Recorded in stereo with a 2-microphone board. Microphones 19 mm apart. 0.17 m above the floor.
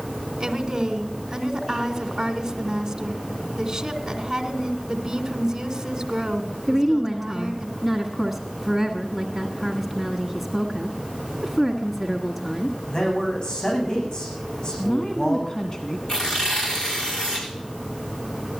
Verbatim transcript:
Every day, under the eyes of Argus the Master, the ship that had in it the beam from Zeus's grove. The reading went on, not of course forever, like that harvest melody he spoke of, but for a considerable time. There were seven gates. Small wall country.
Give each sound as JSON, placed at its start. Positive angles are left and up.
{"t": 0.4, "sound": "a woman speaking", "side_deg": -25, "distance_m": 1.8}
{"t": 6.7, "sound": "a woman speaking", "side_deg": 5, "distance_m": 1.5}
{"t": 12.9, "sound": "a man speaking", "side_deg": 50, "distance_m": 10.0}
{"t": 14.8, "sound": "a woman speaking", "side_deg": 35, "distance_m": 1.3}
{"t": 16.1, "sound": "tearing paper", "side_deg": 45, "distance_m": 4.0}